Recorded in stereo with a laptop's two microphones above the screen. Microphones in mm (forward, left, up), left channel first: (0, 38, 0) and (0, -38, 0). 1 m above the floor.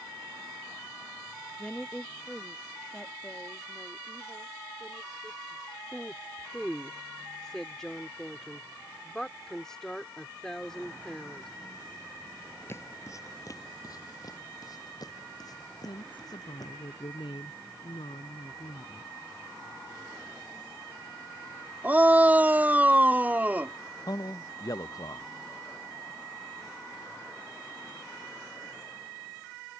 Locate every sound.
1.6 s a woman speaking: 15° left (ahead or behind); by 5.7 s centre (ahead or behind)
5.9 s a woman speaking: 5° left (ahead or behind)
12.7 s footsteps: 30° left (ahead or behind); by 16.7 s 55° left (ahead or behind)
15.8 s a woman speaking: 75° left (ahead or behind)
21.8 s a shout: 20° right (ahead or behind)
24.1 s a man speaking: 50° left (ahead or behind)